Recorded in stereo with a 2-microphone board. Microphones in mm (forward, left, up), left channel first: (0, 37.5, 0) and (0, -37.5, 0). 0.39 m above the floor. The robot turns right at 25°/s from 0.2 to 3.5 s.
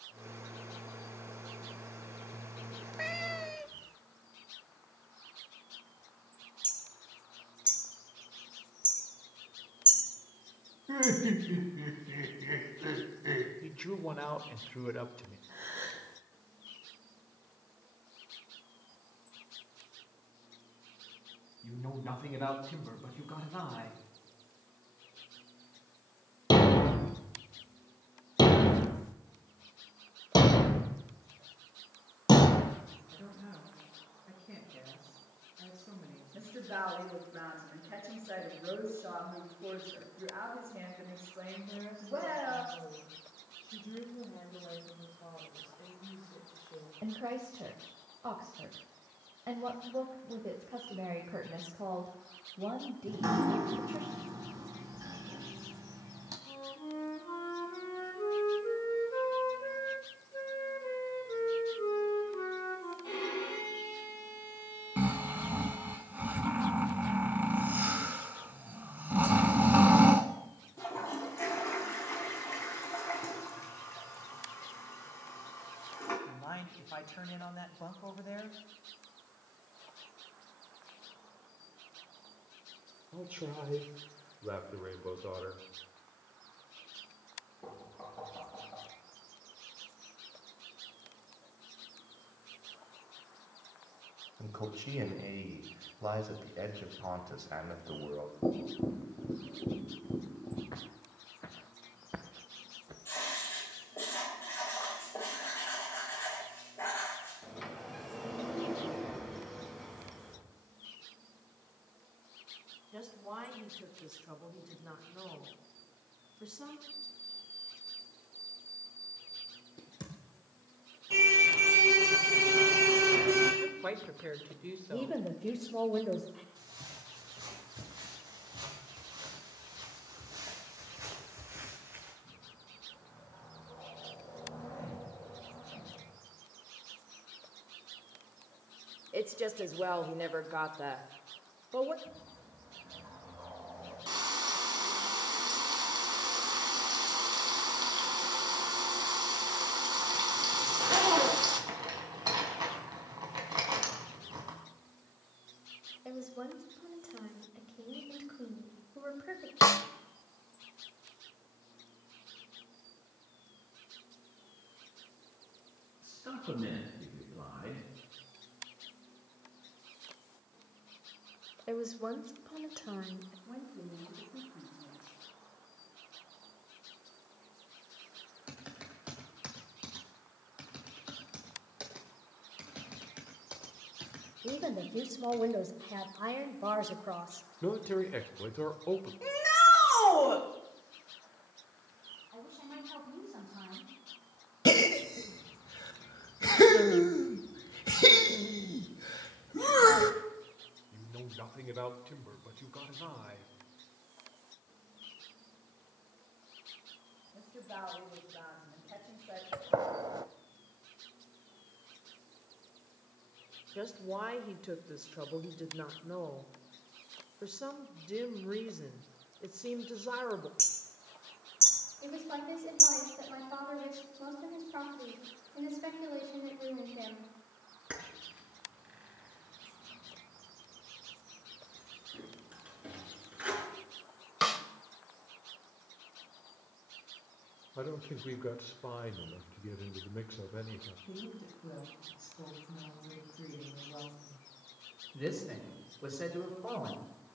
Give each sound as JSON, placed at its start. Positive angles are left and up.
{"t": 2.7, "sound": "a cat meowing", "side_deg": -5, "distance_m": 0.6}
{"t": 6.6, "sound": "hammering", "side_deg": -75, "distance_m": 2.5}
{"t": 10.9, "sound": "laughter", "side_deg": -65, "distance_m": 3.5}
{"t": 13.6, "sound": "a man speaking", "side_deg": 15, "distance_m": 1.5}
{"t": 15.5, "sound": "a gasp", "side_deg": -30, "distance_m": 7.5}
{"t": 21.6, "sound": "a man speaking", "side_deg": 30, "distance_m": 3.5}
{"t": 26.5, "sound": "a thud", "side_deg": 70, "distance_m": 1.2}
{"t": 33.1, "sound": "a woman speaking", "side_deg": -10, "distance_m": 5.5}
{"t": 36.3, "sound": "a woman speaking", "side_deg": -35, "distance_m": 6.0}
{"t": 41.6, "sound": "a woman speaking", "side_deg": 80, "distance_m": 7.0}
{"t": 47.0, "sound": "a woman speaking", "side_deg": -55, "distance_m": 1.6}
{"t": 53.1, "sound": "dripping", "side_deg": -55, "distance_m": 2.0}
{"t": 56.5, "sound": "a flute", "side_deg": 70, "distance_m": 3.0}
{"t": 63.0, "sound": "a violin", "side_deg": 85, "distance_m": 4.5}
{"t": 65.0, "sound": "snoring", "side_deg": -25, "distance_m": 1.0}
{"t": 70.8, "sound": "a toilet flushing", "side_deg": 40, "distance_m": 3.0}
{"t": 76.3, "sound": "a man speaking", "side_deg": 55, "distance_m": 1.8}
{"t": 83.1, "sound": "a man speaking", "side_deg": -20, "distance_m": 1.3}
{"t": 87.6, "sound": "knocking", "side_deg": 30, "distance_m": 7.5}
{"t": 94.4, "sound": "a man speaking", "side_deg": -55, "distance_m": 2.5}
{"t": 98.4, "sound": "tapping", "side_deg": 45, "distance_m": 1.7}
{"t": 100.7, "sound": "footsteps", "side_deg": 65, "distance_m": 2.0}
{"t": 103.0, "sound": "writing", "side_deg": 40, "distance_m": 8.0}
{"t": 107.4, "sound": "a sliding door", "side_deg": 5, "distance_m": 4.0}
{"t": 112.9, "sound": "a woman speaking", "side_deg": -10, "distance_m": 3.0}
{"t": 116.9, "sound": "an alarm clock", "side_deg": 25, "distance_m": 4.0}
{"t": 119.8, "sound": "a crack", "side_deg": 85, "distance_m": 2.5}
{"t": 121.1, "sound": "a car horn", "side_deg": -50, "distance_m": 4.5}
{"t": 123.6, "sound": "a woman speaking", "side_deg": -20, "distance_m": 1.5}
{"t": 124.9, "sound": "a woman speaking", "side_deg": 0, "distance_m": 1.2}
{"t": 126.5, "sound": "footsteps", "side_deg": -75, "distance_m": 6.0}
{"t": 132.2, "sound": "a whoosh", "side_deg": 45, "distance_m": 9.0}
{"t": 139.1, "sound": "a woman speaking", "side_deg": -30, "distance_m": 1.0}
{"t": 142.1, "sound": "a whoosh", "side_deg": -30, "distance_m": 9.5}
{"t": 144.1, "sound": "frying", "side_deg": -80, "distance_m": 1.7}
{"t": 150.6, "sound": "a zipper", "side_deg": -70, "distance_m": 3.0}
{"t": 156.1, "sound": "a woman speaking", "side_deg": -10, "distance_m": 2.0}
{"t": 159.6, "sound": "a snare drum", "side_deg": 50, "distance_m": 0.6}
{"t": 166.0, "sound": "a man speaking", "side_deg": -35, "distance_m": 4.0}
{"t": 171.7, "sound": "a woman speaking", "side_deg": -10, "distance_m": 1.4}
{"t": 173.4, "sound": "a woman speaking", "side_deg": -15, "distance_m": 5.5}
{"t": 178.5, "sound": "typing on a keyboard", "side_deg": -15, "distance_m": 3.0}
{"t": 184.4, "sound": "a woman speaking", "side_deg": -55, "distance_m": 1.3}
{"t": 187.6, "sound": "a man speaking", "side_deg": 25, "distance_m": 1.1}
{"t": 189.2, "sound": "a shout", "side_deg": 45, "distance_m": 2.5}
{"t": 192.3, "sound": "a woman speaking", "side_deg": -55, "distance_m": 3.0}
{"t": 194.7, "sound": "a gasp", "side_deg": 70, "distance_m": 1.1}
{"t": 200.9, "sound": "a man speaking", "side_deg": -20, "distance_m": 1.6}
{"t": 207.3, "sound": "a woman speaking", "side_deg": -30, "distance_m": 2.0}
{"t": 209.5, "sound": "a gunshot", "side_deg": -65, "distance_m": 0.5}
{"t": 213.8, "sound": "a woman speaking", "side_deg": -10, "distance_m": 0.9}
{"t": 220.6, "sound": "hammering", "side_deg": 35, "distance_m": 3.0}
{"t": 222.0, "sound": "a woman speaking", "side_deg": -60, "distance_m": 6.5}
{"t": 227.9, "sound": "keys jangling", "side_deg": -20, "distance_m": 3.5}
{"t": 234.4, "sound": "a snare drum", "side_deg": -5, "distance_m": 1.0}
{"t": 237.8, "sound": "a man speaking", "side_deg": 30, "distance_m": 1.2}
{"t": 241.1, "sound": "a woman speaking", "side_deg": 80, "distance_m": 6.0}
{"t": 245.1, "sound": "a man speaking", "side_deg": 0, "distance_m": 5.0}